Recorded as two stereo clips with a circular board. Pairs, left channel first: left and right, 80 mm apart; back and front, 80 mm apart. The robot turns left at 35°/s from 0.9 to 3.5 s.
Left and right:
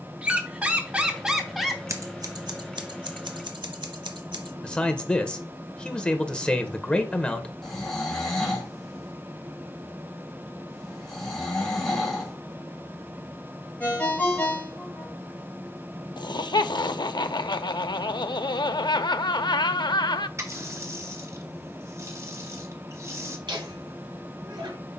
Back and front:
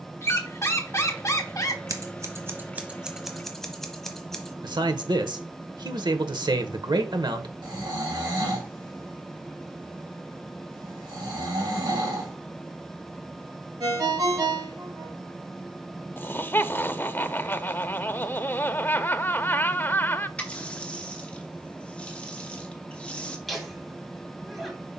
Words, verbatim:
Besides this, he was able to save the great amount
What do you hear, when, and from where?
0.2 s a squeak: 150° right, 1.0 m; by 1.8 s 175° left, 1.0 m
1.9 s scissors: 40° right, 1.1 m; by 4.5 s 95° right, 1.1 m
4.6 s a man speaking: 15° left, 1.0 m
7.6 s snoring: 5° left, 2.5 m
13.8 s a ringtone: 25° left, 1.9 m
16.2 s laughter: 115° left, 0.6 m
20.4 s a running tap: 115° right, 1.1 m
23.5 s laughter: 90° right, 2.5 m